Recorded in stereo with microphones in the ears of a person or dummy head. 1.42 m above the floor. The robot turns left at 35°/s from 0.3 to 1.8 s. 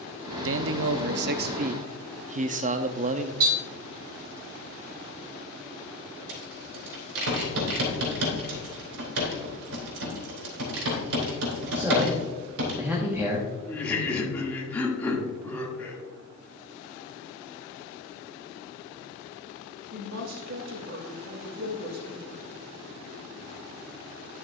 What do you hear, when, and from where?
0.5 s a man speaking: 95° right, 0.5 m; by 3.3 s 140° right, 0.5 m
3.4 s tapping: 70° right (ahead or behind), 4 m
6.3 s a rattle: 75° right (ahead or behind), 4 m
11.7 s a man speaking: 10° right (ahead or behind), 1.1 m
13.7 s laughter: 10° left (ahead or behind), 2.0 m
19.9 s a woman speaking: 65° right (ahead or behind), 2.5 m